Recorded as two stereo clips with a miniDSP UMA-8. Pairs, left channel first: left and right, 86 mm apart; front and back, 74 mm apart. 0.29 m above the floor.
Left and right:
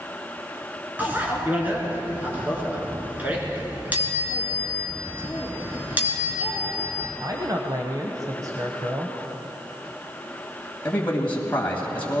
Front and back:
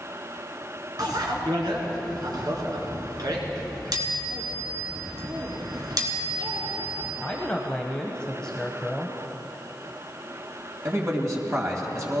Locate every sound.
1.0 s a bicycle bell: 160° right, 2.5 m
7.2 s a man speaking: 75° right, 1.3 m
10.8 s a man speaking: 155° left, 2 m